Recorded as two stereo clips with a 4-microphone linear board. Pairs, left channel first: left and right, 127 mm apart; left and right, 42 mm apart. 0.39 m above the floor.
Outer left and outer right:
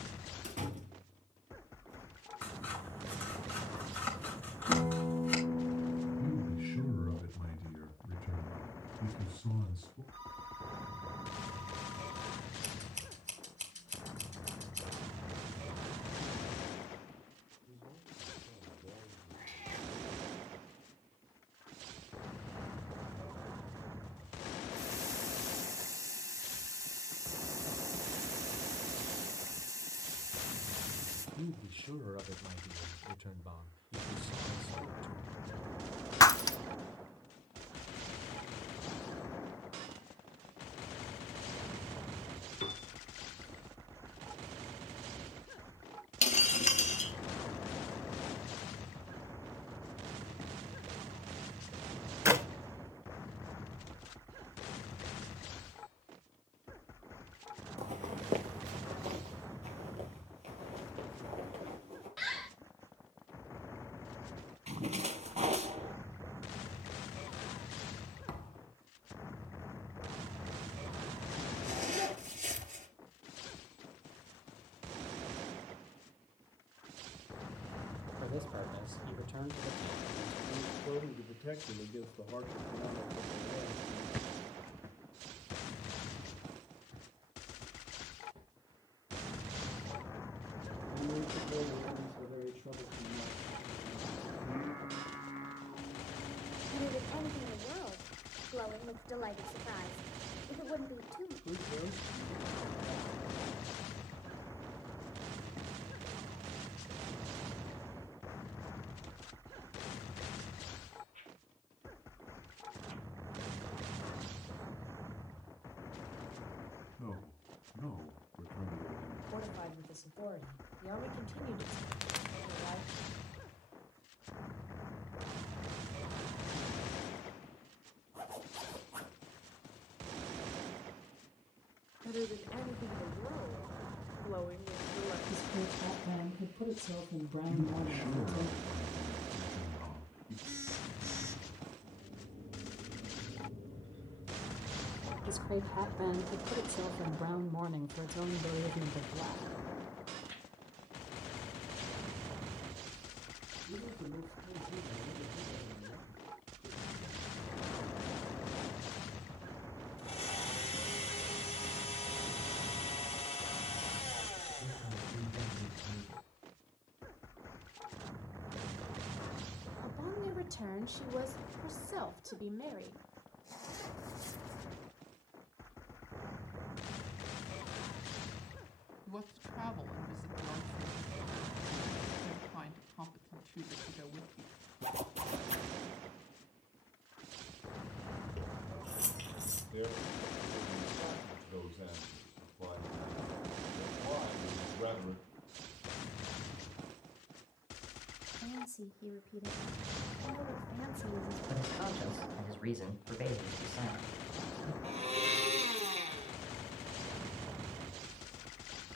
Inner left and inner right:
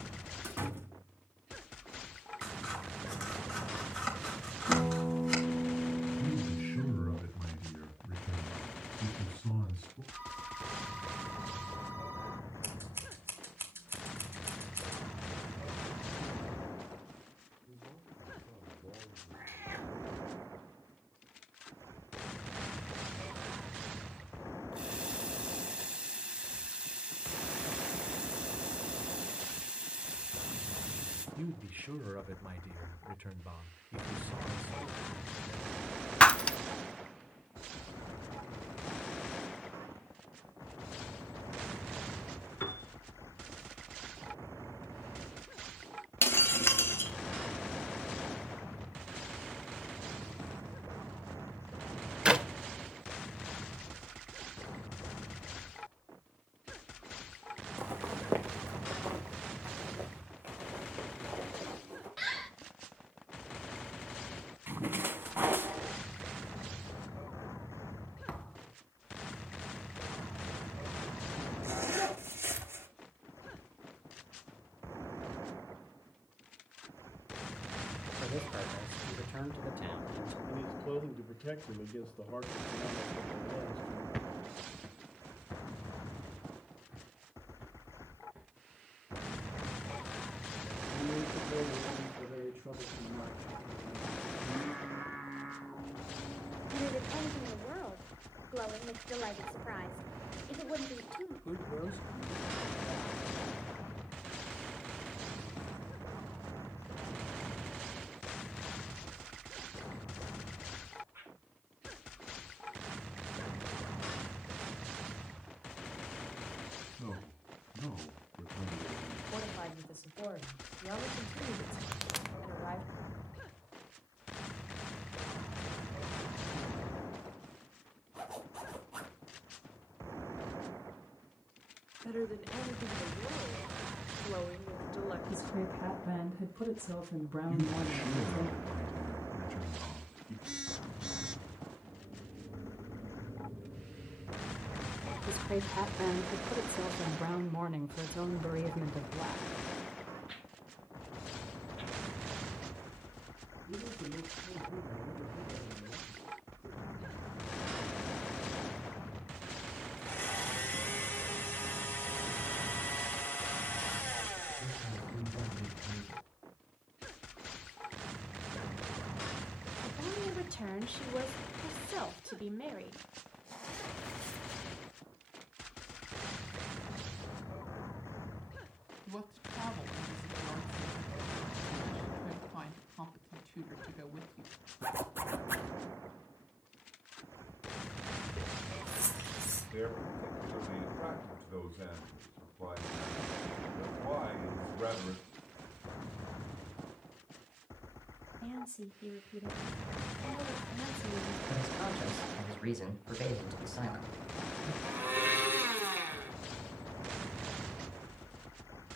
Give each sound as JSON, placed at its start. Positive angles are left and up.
{"t": 0.4, "sound": "a door slam", "side_deg": -75, "distance_m": 1.9}
{"t": 2.4, "sound": "scissors", "side_deg": 10, "distance_m": 6.0}
{"t": 4.7, "sound": "a guitar", "side_deg": -20, "distance_m": 4.0}
{"t": 6.2, "sound": "a man speaking", "side_deg": 35, "distance_m": 5.5}
{"t": 10.1, "sound": "a phone ringing", "side_deg": -45, "distance_m": 6.0}
{"t": 12.6, "sound": "scissors", "side_deg": -70, "distance_m": 3.5}
{"t": 17.6, "sound": "a man speaking", "side_deg": -65, "distance_m": 6.5}
{"t": 19.3, "sound": "a cat meowing", "side_deg": -80, "distance_m": 2.0}
{"t": 24.7, "sound": "a running tap", "side_deg": -25, "distance_m": 1.6}
{"t": 31.4, "sound": "a man speaking", "side_deg": -40, "distance_m": 1.1}
{"t": 36.2, "sound": "breaking glass", "side_deg": 25, "distance_m": 0.5}
{"t": 42.6, "sound": "a piano", "side_deg": 65, "distance_m": 1.9}
{"t": 46.2, "sound": "breaking glass", "side_deg": 65, "distance_m": 1.1}
{"t": 52.2, "sound": "a clap", "side_deg": -20, "distance_m": 1.0}
{"t": 57.8, "sound": "footsteps", "side_deg": -60, "distance_m": 1.4}
{"t": 62.2, "sound": "a bird", "side_deg": 0, "distance_m": 1.4}
{"t": 64.7, "sound": "a splash", "side_deg": -60, "distance_m": 0.7}
{"t": 68.3, "sound": "a thud", "side_deg": 40, "distance_m": 1.6}
{"t": 71.6, "sound": "a zipper", "side_deg": -85, "distance_m": 2.5}
{"t": 78.2, "sound": "a man speaking", "side_deg": -40, "distance_m": 2.0}
{"t": 80.5, "sound": "a man speaking", "side_deg": 20, "distance_m": 1.4}
{"t": 84.1, "sound": "footsteps", "side_deg": 10, "distance_m": 0.6}
{"t": 90.9, "sound": "a man speaking", "side_deg": -60, "distance_m": 4.5}
{"t": 94.3, "sound": "singing", "side_deg": -15, "distance_m": 4.5}
{"t": 96.7, "sound": "a woman speaking", "side_deg": 25, "distance_m": 1.3}
{"t": 101.5, "sound": "a woman speaking", "side_deg": 45, "distance_m": 1.4}
{"t": 111.1, "sound": "a whoosh", "side_deg": -80, "distance_m": 7.5}
{"t": 117.0, "sound": "a man speaking", "side_deg": 15, "distance_m": 3.0}
{"t": 119.3, "sound": "a woman speaking", "side_deg": 50, "distance_m": 2.0}
{"t": 121.9, "sound": "a pop", "side_deg": -5, "distance_m": 0.6}
{"t": 128.1, "sound": "a zipper", "side_deg": -20, "distance_m": 3.5}
{"t": 132.0, "sound": "a woman speaking", "side_deg": 15, "distance_m": 1.1}
{"t": 135.3, "sound": "a woman speaking", "side_deg": -60, "distance_m": 5.0}
{"t": 137.5, "sound": "a man speaking", "side_deg": 10, "distance_m": 5.0}
{"t": 140.4, "sound": "a phone buzzing", "side_deg": -20, "distance_m": 0.9}
{"t": 141.8, "sound": "a sliding door", "side_deg": -65, "distance_m": 5.5}
{"t": 145.3, "sound": "a woman speaking", "side_deg": -35, "distance_m": 0.9}
{"t": 150.3, "sound": "a whoosh", "side_deg": -15, "distance_m": 4.0}
{"t": 153.7, "sound": "a man speaking", "side_deg": -40, "distance_m": 5.0}
{"t": 160.0, "sound": "a blender", "side_deg": 50, "distance_m": 1.5}
{"t": 164.6, "sound": "a man speaking", "side_deg": -50, "distance_m": 9.0}
{"t": 169.8, "sound": "a woman speaking", "side_deg": -25, "distance_m": 1.5}
{"t": 173.4, "sound": "a zipper", "side_deg": 25, "distance_m": 2.0}
{"t": 179.1, "sound": "a woman speaking", "side_deg": 0, "distance_m": 2.0}
{"t": 184.8, "sound": "a zipper", "side_deg": -60, "distance_m": 1.1}
{"t": 188.4, "sound": "keys jangling", "side_deg": -75, "distance_m": 4.5}
{"t": 189.7, "sound": "a man speaking", "side_deg": -60, "distance_m": 2.5}
{"t": 198.4, "sound": "a woman speaking", "side_deg": 25, "distance_m": 2.5}
{"t": 201.5, "sound": "a man speaking", "side_deg": -10, "distance_m": 3.0}
{"t": 204.8, "sound": "a blender", "side_deg": -60, "distance_m": 2.5}